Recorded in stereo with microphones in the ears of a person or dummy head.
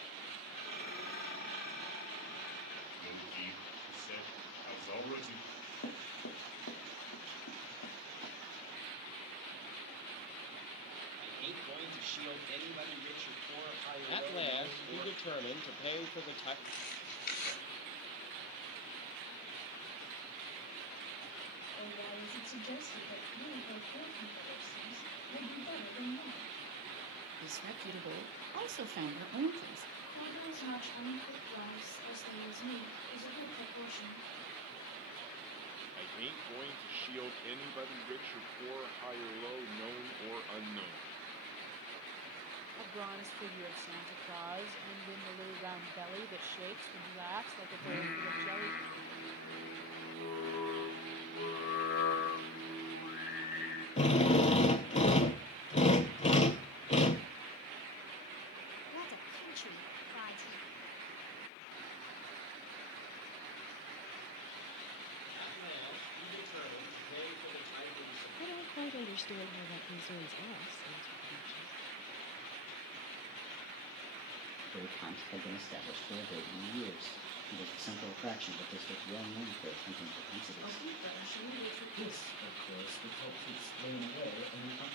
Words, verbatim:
Benji set has already I ain't going to shield anybody rich or poor or high or At last, he determined to pay for the touch. Or why is it suggested that three or four controversies would be better than one? This reputable also found her own place. Finding as much unequal rice as there is need is a good proportion. I ain't going to shield anybody rich or poor, high or low, known or unknown. A bronze figure of Santa Claus, and in the little round belly that shakes and laughs like a bowl full of jelly. What a country, cried he. I don't quite understand how that concerns us, answered Peaches. The hunt had been established for a great many years. It was the central attraction of a district well known for its hunting propensities. This, of course, would help to explain away any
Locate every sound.
0.5 s dishes clattering: 55° left (ahead or behind), 3.5 m
3.0 s a man speaking: 60° left (ahead or behind), 8 m
5.5 s knocking: 75° left (ahead or behind), 3.5 m
11.2 s a man speaking: 45° right (ahead or behind), 5.5 m
14.1 s a man speaking: 35° left (ahead or behind), 1.2 m
16.6 s tearing paper: 55° left (ahead or behind), 9 m
21.8 s a woman speaking: 50° left (ahead or behind), 8.5 m
27.4 s a woman speaking: 55° right (ahead or behind), 1.2 m
30.0 s a woman speaking: 85° left, 7 m
35.9 s a man speaking: 5° right (ahead or behind), 1.0 m
42.8 s a woman speaking: 10° right (ahead or behind), 0.7 m
47.7 s singing: 65° left (ahead or behind), 3.5 m
54.0 s a drill: 35° left (ahead or behind), 1.0 m
58.9 s a woman speaking: 70° left (ahead or behind), 0.8 m
65.3 s a man speaking: 85° left, 6.5 m
68.4 s a woman speaking: 40° left (ahead or behind), 0.6 m
74.7 s a man speaking: 5° left (ahead or behind), 2.5 m
80.6 s a woman speaking: 80° left, 6 m
82.0 s a man speaking: 45° left (ahead or behind), 6 m